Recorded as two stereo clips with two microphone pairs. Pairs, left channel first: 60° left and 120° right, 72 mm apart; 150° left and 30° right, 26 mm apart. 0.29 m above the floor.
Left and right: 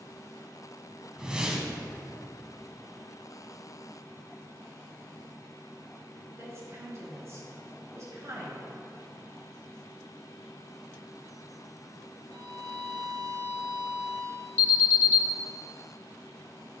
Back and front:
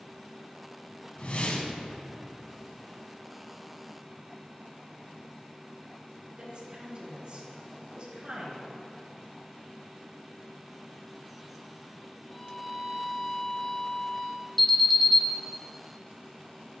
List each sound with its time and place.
1.2 s a whoosh: 165° left, 1.5 m
6.4 s a woman speaking: 75° right, 3.5 m
12.3 s a violin: 120° right, 1.6 m
14.6 s an alarm: 95° left, 1.1 m